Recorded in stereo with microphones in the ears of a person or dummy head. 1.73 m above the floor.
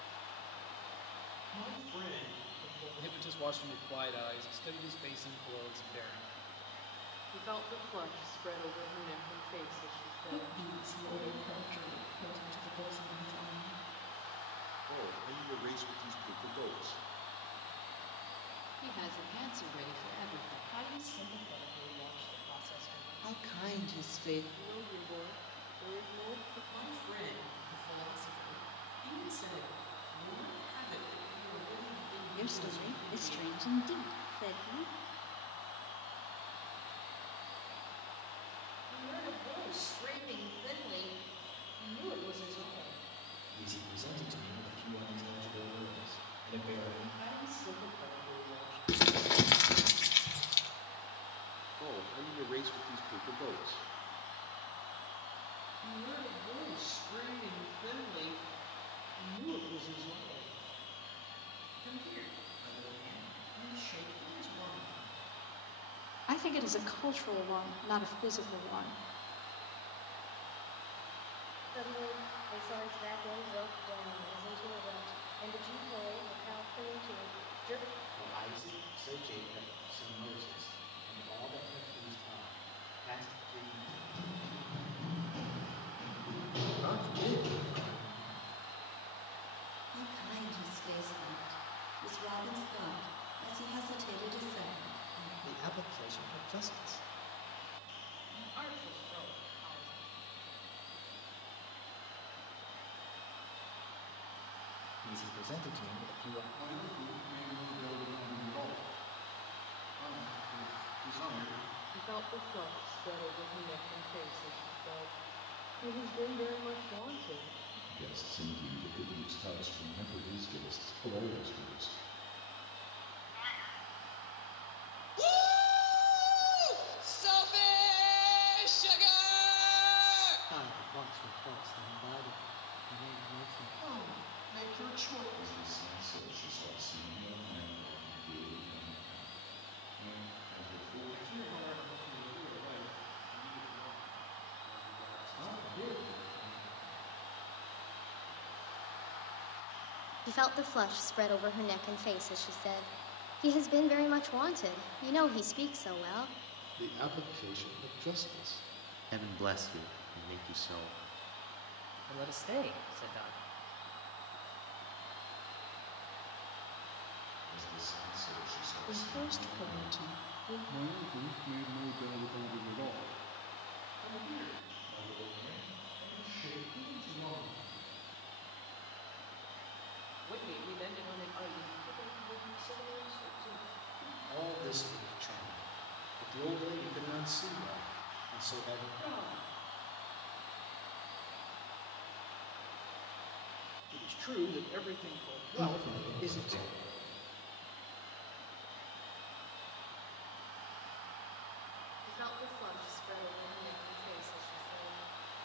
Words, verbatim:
The hypnotist watched him with quiet eyes, studied his face and clothes, bearing. He felt the flush spread over her neck and face as she said, "Heartbeats," he ordered peremptorily, pointing to the dots on his arm. "Oh, and you erase with these paper dots." He has an answer ready for everything. Heidi sympathetically watched the process go on. How kind his fate. "No, Grigor, there is no..." My friend, the philosopher, even said, "One habit that we are willing to endure." "Your story is strange indeed," said he. He heard a voice screaming thinly. He knew it was his own. Easy presented to me with a few unintelligible words, and a bearing. Heidi sympathetically watched. "Oh, and you erase with these paper dots." He heard a voice screaming thinly. He knew it was his own. "Come here, my little man, and shake things warm with me." "I think it is a cultural one, not a physical one." Suddenly, Masar's back end dropped down as into a rut, and the G-pole, with Hal clinging to it, jerked. "So Isaac, so Jacob, so Moses, and all that have pleased God, passed through Egypt." "God forbid," cried one. How kind his face looked, Miss Robbins thought, as he hesitated a second. "The application of justice." "An artful stroke, powerful." Easy presented to me with a few... My uncle made no doubt about it at all. I both desired... He felt the flush spread over her neck and face as she said, "He has been very much wanted." Guests indeed at the Duke's house were never his guests, but always hers. Selfish sugar! Child once or twice then invited. He made motion. "No, make your choice." As the sun set, she saw the same young man walking gaily down the path. And, as before... I fear, however, Humphrey, that you are right, and Edith wrong, as regards... "God forbid," Edith answered. He felt the flush spread over her neck and face as she said, "He has been very much wanted. You know he speaks so well." "The application of justice." "Heaven bless you, and make you so." "Then let us stay," said Dot. As the sun set, she saw the first quality. My uncle made no doubt about it at all. Come here, my little man, and shake things warm with me." One day we landed on an island covered with seven sorts of trees. All this looked charming, but the old lady could not see well, and so had... "Right." It is true that everything called wealth isn't... He felt the flush spread over her neck and face as she said,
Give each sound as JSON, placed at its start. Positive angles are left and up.
{"t": 1.5, "sound": "a man speaking", "side_deg": -25, "distance_m": 5.0}
{"t": 3.0, "sound": "a man speaking", "side_deg": 15, "distance_m": 1.4}
{"t": 7.3, "sound": "a woman speaking", "side_deg": 0, "distance_m": 1.5}
{"t": 10.3, "sound": "a woman speaking", "side_deg": -20, "distance_m": 3.0}
{"t": 14.9, "sound": "a man speaking", "side_deg": -55, "distance_m": 1.1}
{"t": 18.8, "sound": "a woman speaking", "side_deg": 50, "distance_m": 1.2}
{"t": 20.7, "sound": "a woman speaking", "side_deg": 30, "distance_m": 1.8}
{"t": 23.2, "sound": "a woman speaking", "side_deg": 55, "distance_m": 1.1}
{"t": 24.5, "sound": "a woman speaking", "side_deg": -30, "distance_m": 0.8}
{"t": 26.7, "sound": "a man speaking", "side_deg": -75, "distance_m": 4.5}
{"t": 32.4, "sound": "a woman speaking", "side_deg": 70, "distance_m": 0.9}
{"t": 38.9, "sound": "a woman speaking", "side_deg": -15, "distance_m": 4.0}
{"t": 43.5, "sound": "a man speaking", "side_deg": -45, "distance_m": 5.0}
{"t": 47.2, "sound": "a woman speaking", "side_deg": -60, "distance_m": 6.0}
{"t": 48.9, "sound": "crumpling", "side_deg": 20, "distance_m": 0.7}
{"t": 51.8, "sound": "a man speaking", "side_deg": -20, "distance_m": 0.9}
{"t": 55.8, "sound": "a woman speaking", "side_deg": -20, "distance_m": 3.5}
{"t": 61.8, "sound": "a man speaking", "side_deg": -60, "distance_m": 5.5}
{"t": 66.3, "sound": "a woman speaking", "side_deg": 75, "distance_m": 1.0}
{"t": 71.7, "sound": "a woman speaking", "side_deg": 0, "distance_m": 2.0}
{"t": 78.2, "sound": "a man speaking", "side_deg": -10, "distance_m": 5.0}
{"t": 83.9, "sound": "running footsteps", "side_deg": 25, "distance_m": 1.9}
{"t": 86.8, "sound": "a man speaking", "side_deg": 80, "distance_m": 2.0}
{"t": 89.9, "sound": "a woman speaking", "side_deg": -65, "distance_m": 4.0}
{"t": 95.4, "sound": "a man speaking", "side_deg": 85, "distance_m": 1.4}
{"t": 98.3, "sound": "a man speaking", "side_deg": -25, "distance_m": 3.0}
{"t": 105.0, "sound": "a man speaking", "side_deg": 15, "distance_m": 1.5}
{"t": 106.5, "sound": "a man speaking", "side_deg": -20, "distance_m": 2.5}
{"t": 111.9, "sound": "a woman speaking", "side_deg": 10, "distance_m": 1.3}
{"t": 117.9, "sound": "a man speaking", "side_deg": -20, "distance_m": 1.9}
{"t": 123.3, "sound": "a cat meowing", "side_deg": 10, "distance_m": 1.4}
{"t": 125.2, "sound": "a shout", "side_deg": 75, "distance_m": 1.2}
{"t": 130.5, "sound": "a man speaking", "side_deg": 45, "distance_m": 0.9}
{"t": 133.8, "sound": "a woman speaking", "side_deg": -25, "distance_m": 3.5}
{"t": 135.3, "sound": "a man speaking", "side_deg": -75, "distance_m": 6.0}
{"t": 141.1, "sound": "a man speaking", "side_deg": -35, "distance_m": 3.5}
{"t": 145.4, "sound": "a man speaking", "side_deg": -15, "distance_m": 3.0}
{"t": 150.3, "sound": "a woman speaking", "side_deg": 70, "distance_m": 0.6}
{"t": 156.8, "sound": "a man speaking", "side_deg": -60, "distance_m": 1.3}
{"t": 159.1, "sound": "a man speaking", "side_deg": -60, "distance_m": 0.6}
{"t": 162.1, "sound": "a man speaking", "side_deg": -35, "distance_m": 0.7}
{"t": 167.5, "sound": "a man speaking", "side_deg": -75, "distance_m": 6.0}
{"t": 168.9, "sound": "a woman speaking", "side_deg": 20, "distance_m": 1.4}
{"t": 170.7, "sound": "a man speaking", "side_deg": -50, "distance_m": 0.7}
{"t": 174.0, "sound": "a man speaking", "side_deg": -70, "distance_m": 3.0}
{"t": 180.3, "sound": "a woman speaking", "side_deg": -5, "distance_m": 2.5}
{"t": 184.3, "sound": "a man speaking", "side_deg": -35, "distance_m": 3.0}
{"t": 189.0, "sound": "a woman speaking", "side_deg": -80, "distance_m": 6.0}
{"t": 193.9, "sound": "a man speaking", "side_deg": -15, "distance_m": 1.4}
{"t": 195.6, "sound": "laughter", "side_deg": -40, "distance_m": 5.0}
{"t": 202.1, "sound": "a woman speaking", "side_deg": -70, "distance_m": 2.5}